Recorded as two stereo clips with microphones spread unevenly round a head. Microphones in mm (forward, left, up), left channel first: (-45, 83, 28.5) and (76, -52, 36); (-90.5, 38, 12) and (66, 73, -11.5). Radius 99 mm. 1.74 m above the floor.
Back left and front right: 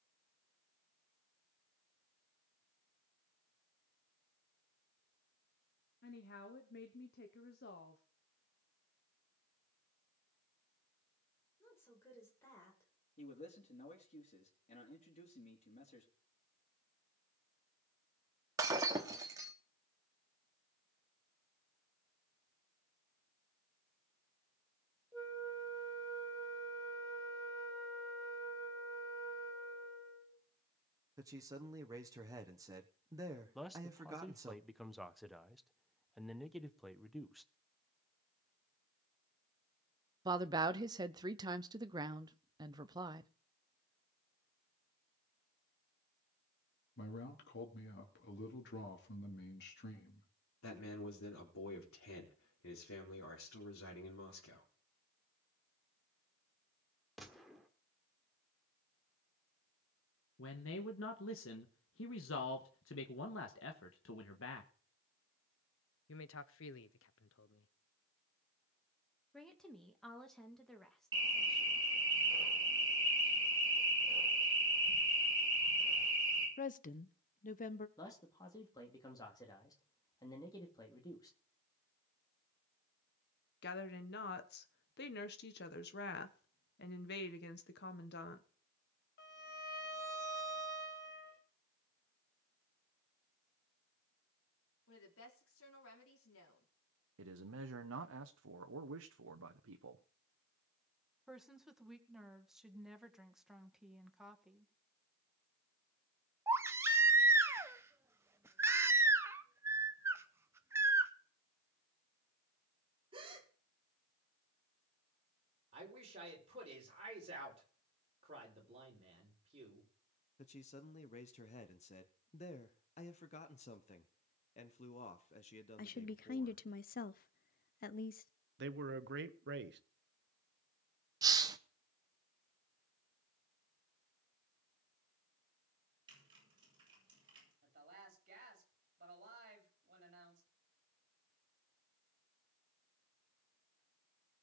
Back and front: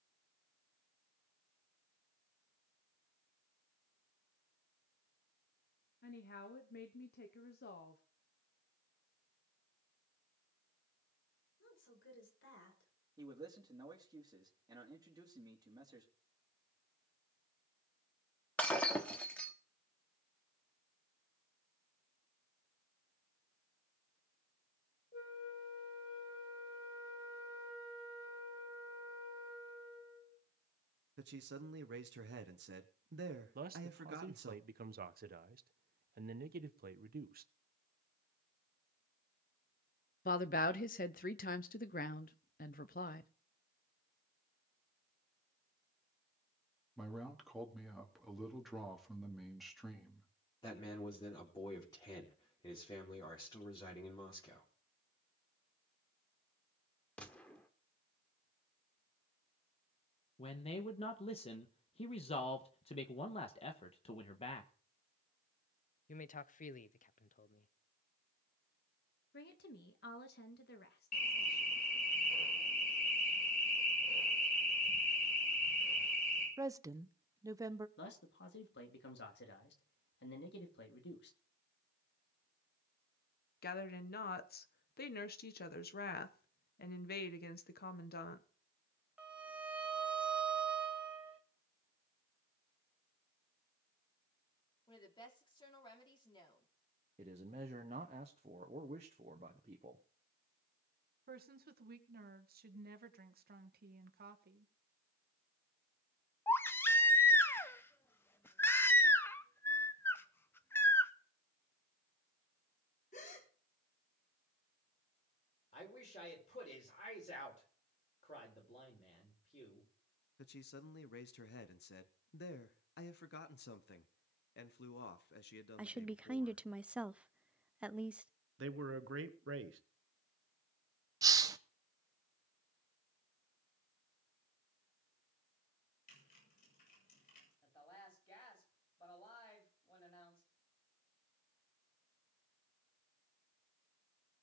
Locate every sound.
6.0 s a woman speaking: 170° left, 1.4 m
11.6 s a woman speaking: 150° right, 6 m
13.2 s a man speaking: 85° left, 3.5 m
18.6 s breaking glass: 105° right, 1.3 m
25.1 s a flute: 120° right, 5.5 m
31.2 s a man speaking: 25° left, 1.1 m
33.5 s a man speaking: 40° left, 1.0 m
40.2 s a woman speaking: 120° right, 0.7 m
47.0 s a man speaking: 105° left, 3 m
50.6 s a man speaking: 130° left, 4 m
57.2 s a gunshot: 130° right, 1.4 m
60.4 s a man speaking: 150° left, 1.3 m
66.1 s a man speaking: 160° left, 0.8 m
69.3 s a woman speaking: 140° right, 1.8 m
71.1 s an alarm: 115° right, 6 m
76.6 s a woman speaking: 85° left, 1.1 m
78.0 s a man speaking: 155° right, 2.5 m
83.6 s a woman speaking: 170° left, 1.5 m
89.2 s a violin: 100° left, 3 m
94.9 s a woman speaking: 130° left, 4 m
97.2 s a man speaking: 50° right, 1.0 m
101.3 s a woman speaking: 40° left, 1.8 m
106.5 s a baby crying: 115° right, 0.6 m
113.1 s a gasp: 115° right, 1.9 m
115.7 s a man speaking: 110° right, 5 m
120.4 s a man speaking: 170° right, 1.0 m
125.8 s a woman speaking: 100° left, 0.6 m
128.6 s a man speaking: 20° right, 1.0 m
131.2 s a hiss: 40° right, 0.7 m
136.1 s typing on a keyboard: 115° right, 6.5 m
137.6 s a woman speaking: 100° right, 5.5 m